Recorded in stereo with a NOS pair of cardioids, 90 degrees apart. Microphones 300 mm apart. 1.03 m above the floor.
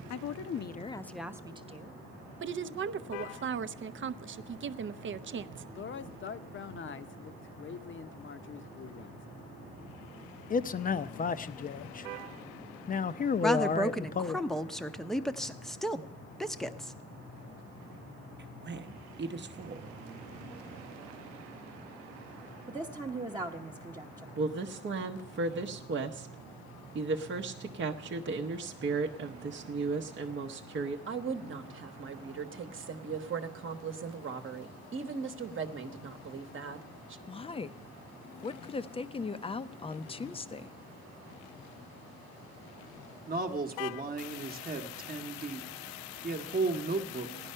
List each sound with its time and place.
0.1 s a woman speaking: 70° left, 0.9 m; by 2.0 s 25° right, 1.5 m
2.4 s a woman speaking: 40° right, 0.6 m
5.8 s a man speaking: 40° left, 0.8 m
10.5 s a man speaking: 30° left, 0.6 m
13.4 s a woman speaking: straight ahead, 0.7 m
18.4 s a woman speaking: 35° right, 0.9 m
22.7 s a woman speaking: 15° right, 0.9 m
24.4 s a woman speaking: 40° right, 0.8 m
31.1 s a woman speaking: 45° right, 1.1 m
37.3 s a woman speaking: 20° left, 0.6 m
43.3 s a man speaking: 30° right, 1.0 m